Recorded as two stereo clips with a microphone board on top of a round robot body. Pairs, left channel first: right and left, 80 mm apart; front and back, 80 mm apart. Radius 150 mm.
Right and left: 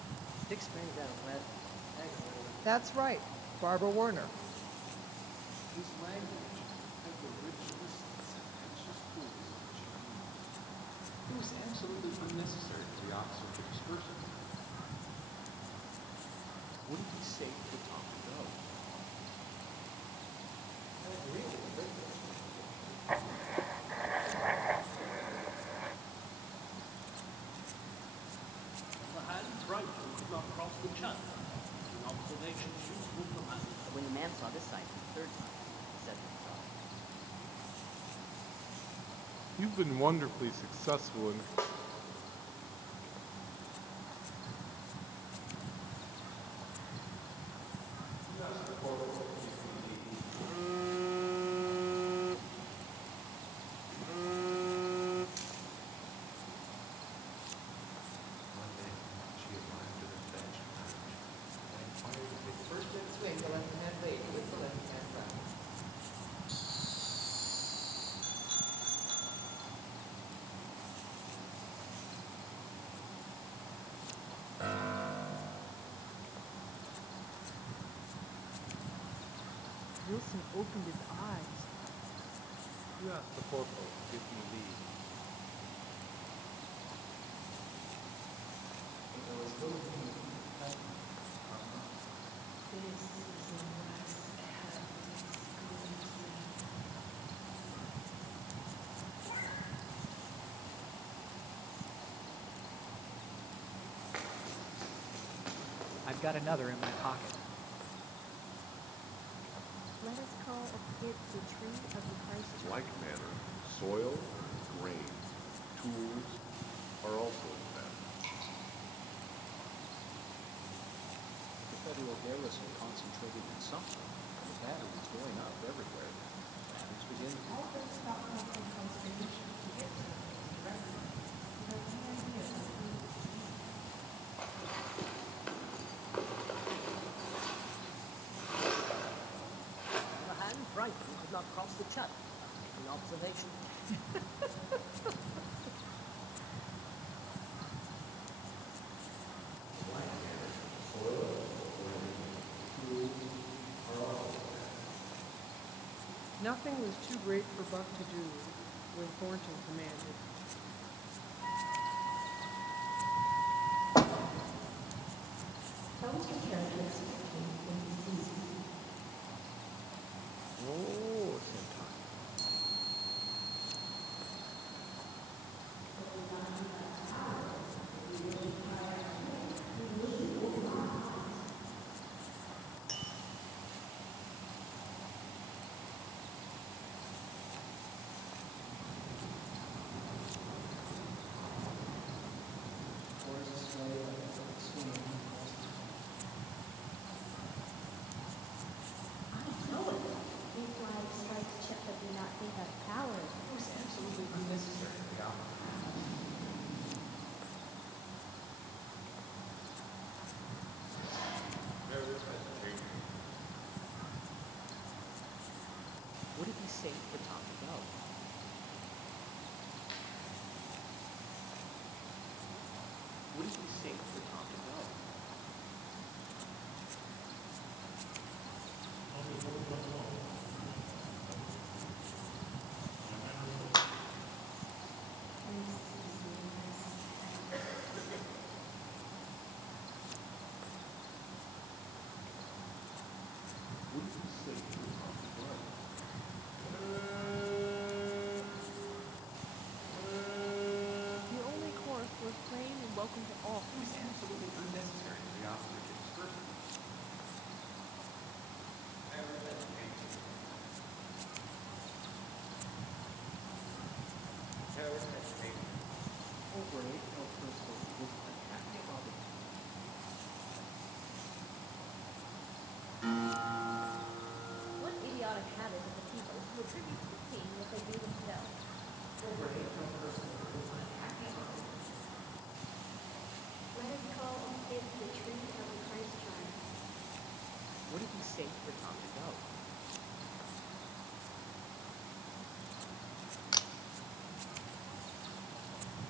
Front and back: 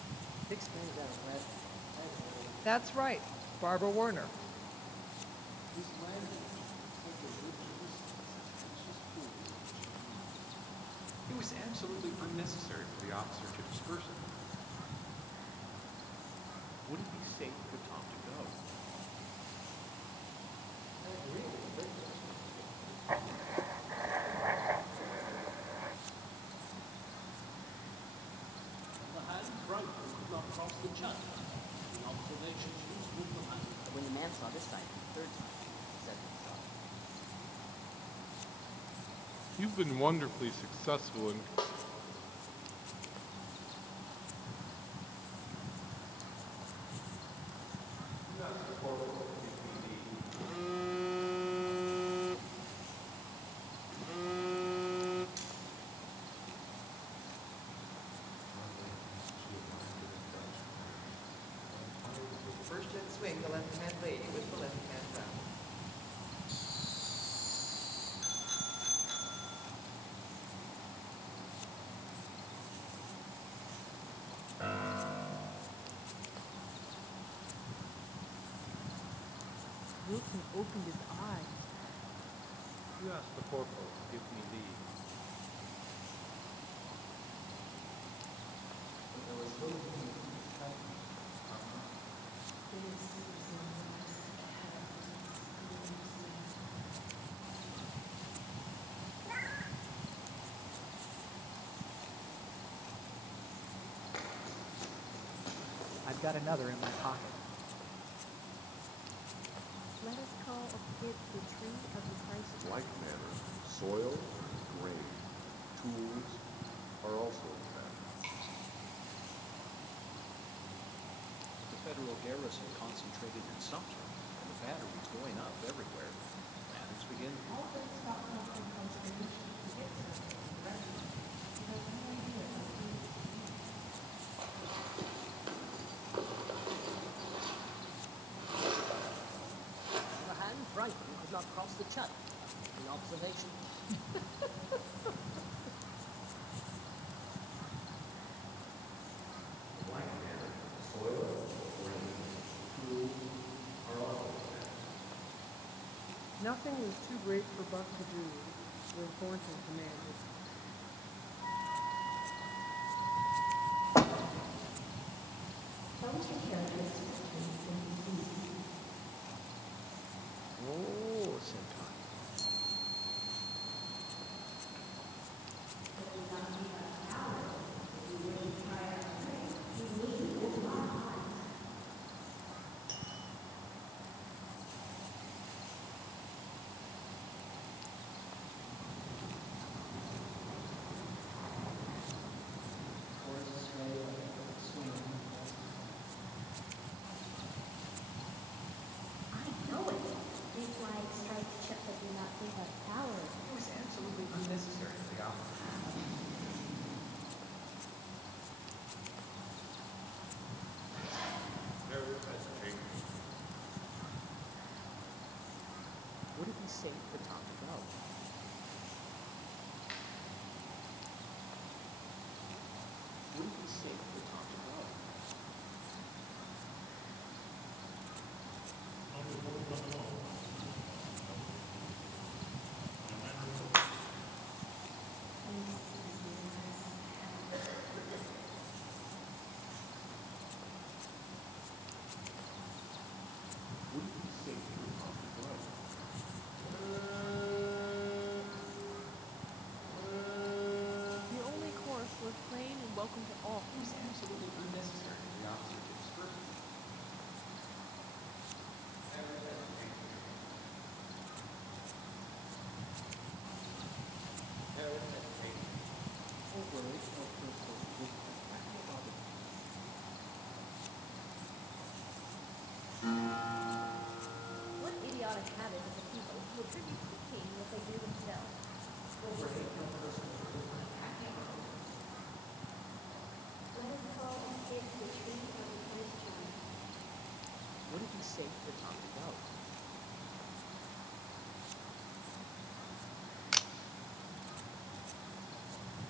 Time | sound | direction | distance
0.5 | a man speaking | 175° left | 1.0 m
2.6 | a woman speaking | 75° left | 0.6 m
5.7 | a man speaking | 10° left | 2.5 m
11.3 | a man speaking | 95° right | 2.0 m
16.9 | a man speaking | 115° left | 1.4 m
21.0 | a man speaking | 140° left | 3.5 m
23.1 | writing | 160° left | 0.5 m
28.9 | a man speaking | 160° right | 2 m
33.9 | a man speaking | 35° left | 1.2 m
39.6 | a man speaking | 70° left | 0.6 m
41.6 | a snare drum | 30° right | 1.2 m
48.3 | a man speaking | 60° right | 8.5 m
50.3 | a phone buzzing | 100° left | 0.5 m
55.4 | a dropped coin | 135° left | 2 m
58.5 | a man speaking | 5° left | 3 m
62.7 | a woman speaking | 85° left | 3 m
66.5 | laughter | 5° right | 9 m
68.2 | a bicycle bell | 90° left | 2 m
74.6 | a piano | 120° left | 5.5 m
80.0 | a woman speaking | 35° right | 0.6 m
83.0 | a man speaking | 130° left | 0.9 m
89.1 | a man speaking | 50° left | 5 m
92.7 | a woman speaking | 15° left | 3.5 m
99.2 | a cat meowing | 100° right | 0.5 m
104.1 | running footsteps | 20° left | 5.5 m
106.0 | a man speaking | 175° left | 0.8 m
110.0 | a woman speaking | 50° left | 0.6 m
112.5 | a man speaking | 160° right | 1.3 m
118.2 | dripping | 110° left | 4 m
121.6 | a man speaking | 100° left | 1.5 m
127.5 | a woman speaking | 135° left | 7.5 m
134.4 | dishes clattering | 165° right | 2 m
140.1 | a man speaking | 140° right | 0.8 m
143.6 | a giggle | 30° left | 0.7 m
149.7 | a man speaking | 75° right | 7 m
156.4 | a woman speaking | 5° left | 1.1 m
161.4 | a flute | 25° right | 6 m
163.9 | a door slam | 50° right | 0.9 m
166.0 | a woman speaking | 30° left | 3.5 m
170.6 | a man speaking | 105° left | 0.9 m
172.1 | a chime | 90° left | 3 m
176.0 | a woman speaking | 80° right | 10 m
179.9 | a woman speaking | 95° right | 9.5 m
182.9 | tapping | 170° right | 3 m
188.6 | snoring | 95° left | 2 m
193.1 | a man speaking | 70° left | 7.5 m
199.3 | a woman speaking | 115° right | 4 m
201.9 | a woman speaking | 160° right | 1.1 m
203.5 | a man speaking | 55° right | 3.5 m
205.5 | a zipper | 100° right | 9 m
211.9 | a man speaking | 115° left | 3.5 m
216.4 | a man speaking | 140° left | 0.9 m
219.9 | a clap | 75° right | 3 m
223.3 | a man speaking | 160° left | 2 m
229.0 | a man speaking | 80° left | 7.5 m
233.7 | a clap | 120° right | 0.7 m
235.4 | a woman speaking | 120° right | 8 m
237.5 | a cough | 165° right | 6 m
243.9 | a man speaking | 120° right | 1.7 m
246.6 | a phone buzzing | 25° right | 3 m
251.3 | a woman speaking | 115° left | 0.6 m
253.7 | a man speaking | 25° left | 2.5 m
259.1 | a man speaking | 10° left | 10 m
264.8 | a man speaking | 145° right | 2.5 m
266.5 | a man speaking | straight behind | 1.5 m
273.0 | a guitar | 5° right | 9.5 m
274.8 | a woman speaking | 135° left | 1.3 m
279.2 | a man speaking | 35° left | 8.5 m
283.7 | a woman speaking | 15° right | 3 m
287.9 | a man speaking | 145° left | 1.1 m
293.5 | a camera shutter | 85° right | 0.6 m